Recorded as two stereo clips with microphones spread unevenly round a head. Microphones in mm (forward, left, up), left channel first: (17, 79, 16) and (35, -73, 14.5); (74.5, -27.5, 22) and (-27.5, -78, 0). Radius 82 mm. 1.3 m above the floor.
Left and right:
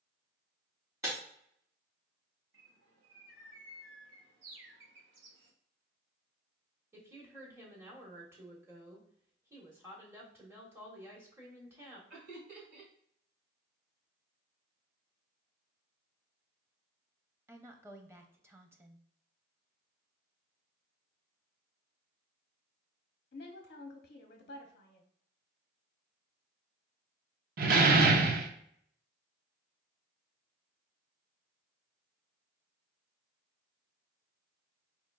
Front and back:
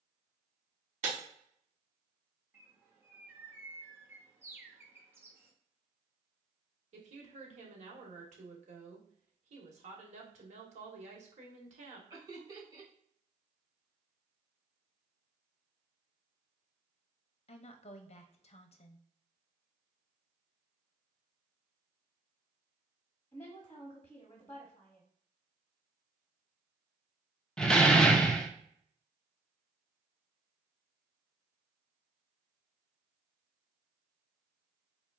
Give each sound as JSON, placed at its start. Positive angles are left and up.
{"t": 1.0, "sound": "breaking glass", "azimuth_deg": -155, "distance_m": 2.0}
{"t": 2.5, "sound": "a bird", "azimuth_deg": -85, "distance_m": 1.0}
{"t": 6.9, "sound": "a woman speaking", "azimuth_deg": -160, "distance_m": 1.2}
{"t": 12.1, "sound": "laughter", "azimuth_deg": -105, "distance_m": 1.9}
{"t": 17.5, "sound": "a woman speaking", "azimuth_deg": -10, "distance_m": 0.6}
{"t": 23.3, "sound": "a woman speaking", "azimuth_deg": 100, "distance_m": 0.8}
{"t": 27.6, "sound": "a door slam", "azimuth_deg": -55, "distance_m": 0.7}